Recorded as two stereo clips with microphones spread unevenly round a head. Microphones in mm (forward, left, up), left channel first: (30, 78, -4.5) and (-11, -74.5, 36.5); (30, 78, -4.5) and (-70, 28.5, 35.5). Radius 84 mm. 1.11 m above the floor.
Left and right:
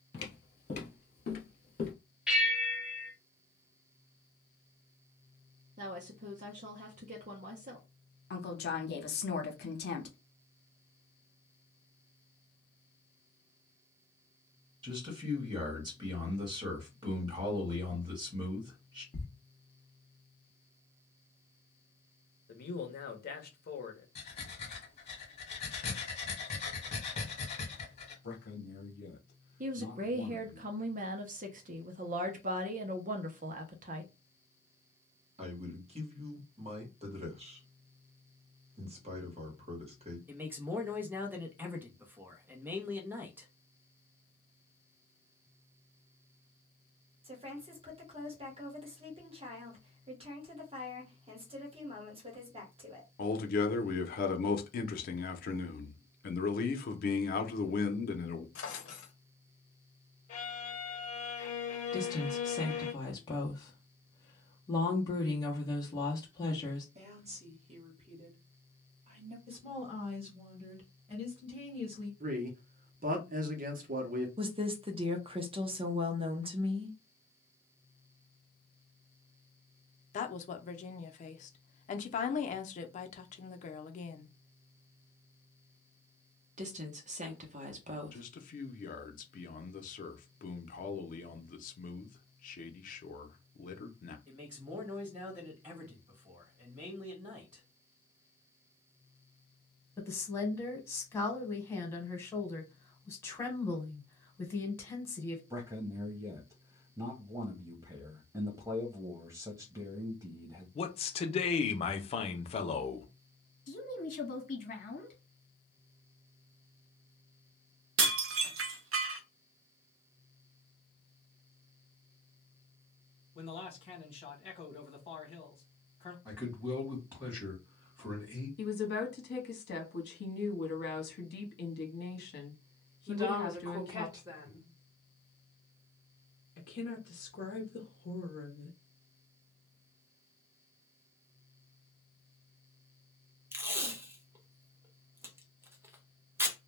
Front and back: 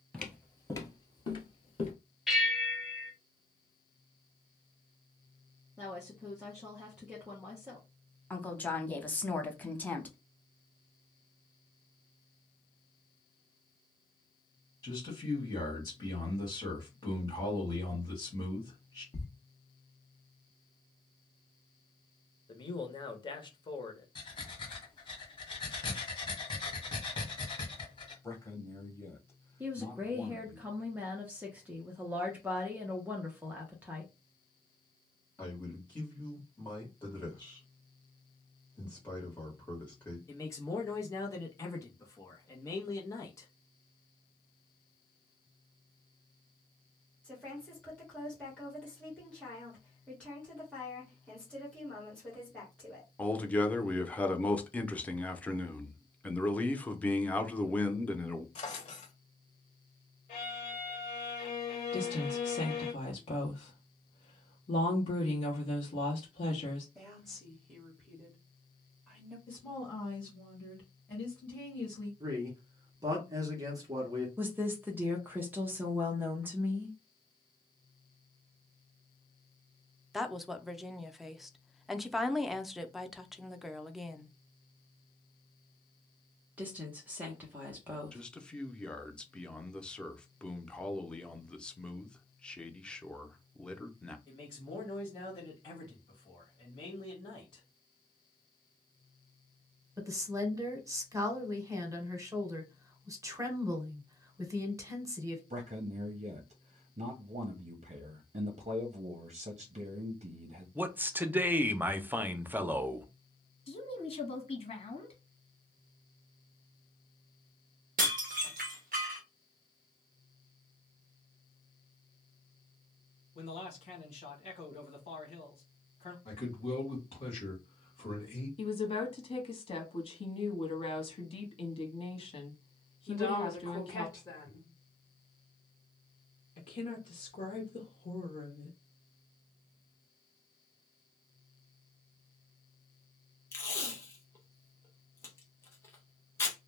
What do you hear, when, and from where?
0.1 s footsteps: 140° left, 1.3 m; by 1.9 s 50° left, 1.4 m
2.3 s a bell: 20° left, 0.6 m
5.8 s a woman speaking: 60° right, 0.6 m
8.3 s a woman speaking: 100° left, 0.8 m
14.8 s a man speaking: 40° right, 1.4 m
19.1 s a thud: 50° left, 0.6 m
22.5 s a man speaking: 65° left, 0.8 m
24.1 s breathing: 45° left, 1.3 m
28.2 s a man speaking: 90° left, 0.8 m
29.6 s a woman speaking: 60° right, 0.6 m
35.4 s a man speaking: 50° right, 1.0 m
40.3 s a man speaking: 20° right, 0.7 m
47.2 s a woman speaking: 45° right, 1.2 m
53.2 s a man speaking: 100° left, 0.6 m
58.5 s a drawer: 65° left, 0.9 m
60.3 s a violin: 25° left, 1.1 m
61.9 s a woman speaking: 20° left, 0.8 m
67.0 s a woman speaking: 50° right, 1.2 m
69.5 s a woman speaking: 45° right, 1.5 m
72.2 s a man speaking: 80° right, 0.8 m
74.4 s a woman speaking: 55° right, 0.6 m
80.1 s a woman speaking: 110° left, 0.5 m
86.6 s a woman speaking: 60° right, 0.8 m
88.1 s a man speaking: 100° left, 0.6 m
94.3 s a man speaking: 35° right, 1.3 m
100.0 s a woman speaking: 135° left, 1.0 m
105.5 s a man speaking: 170° left, 0.7 m
110.8 s a man speaking: 130° left, 0.5 m
113.7 s a woman speaking: 40° left, 1.4 m
118.0 s dishes clattering: 110° right, 0.6 m
123.3 s a man speaking: 25° left, 1.2 m
126.2 s a man speaking: 30° right, 1.3 m
128.6 s a woman speaking: 60° left, 1.0 m
133.1 s a woman speaking: 30° right, 1.2 m
136.6 s a woman speaking: 45° left, 0.8 m
143.5 s tape being pulled: 20° right, 0.6 m